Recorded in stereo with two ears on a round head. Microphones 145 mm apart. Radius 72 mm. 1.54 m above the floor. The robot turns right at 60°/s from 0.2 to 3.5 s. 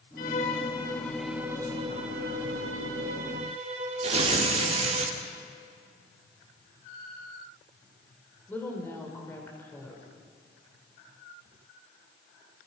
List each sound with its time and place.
0.2 s a violin: 120° left, 3 m; by 5.0 s 45° right, 3 m
4.0 s tearing paper: 40° right (ahead or behind), 3.5 m
8.5 s a woman speaking: 15° left (ahead or behind), 4.5 m